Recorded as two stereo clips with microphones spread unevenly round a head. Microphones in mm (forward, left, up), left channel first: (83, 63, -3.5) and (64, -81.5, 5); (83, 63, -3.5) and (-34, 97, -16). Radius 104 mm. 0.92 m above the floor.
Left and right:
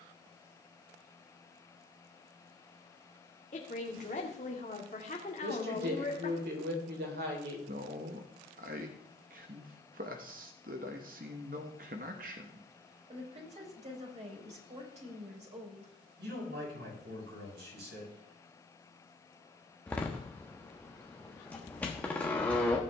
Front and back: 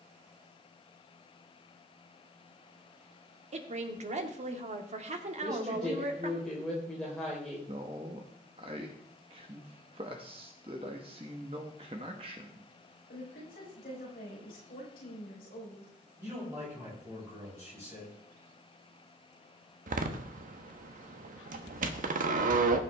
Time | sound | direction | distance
3.5 | a woman speaking | 140° left | 1.8 m
5.4 | a woman speaking | 100° right | 3.5 m
7.7 | a man speaking | 140° right | 1.0 m
13.1 | a woman speaking | 55° right | 4 m
16.2 | a man speaking | 120° right | 5.5 m
19.9 | a door slam | 165° left | 0.9 m